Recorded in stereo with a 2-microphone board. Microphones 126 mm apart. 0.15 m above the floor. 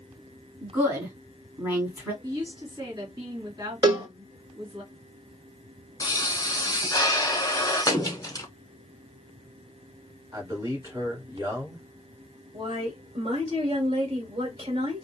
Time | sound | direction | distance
0.6 | a woman speaking | 20° right (ahead or behind) | 2 m
2.2 | a woman speaking | 35° right (ahead or behind) | 2 m
3.8 | a cowbell | 35° right (ahead or behind) | 1.0 m
6.0 | a pop | 30° left (ahead or behind) | 0.6 m
10.3 | a man speaking | 25° right (ahead or behind) | 1.8 m
12.5 | a woman speaking | 40° right (ahead or behind) | 1.8 m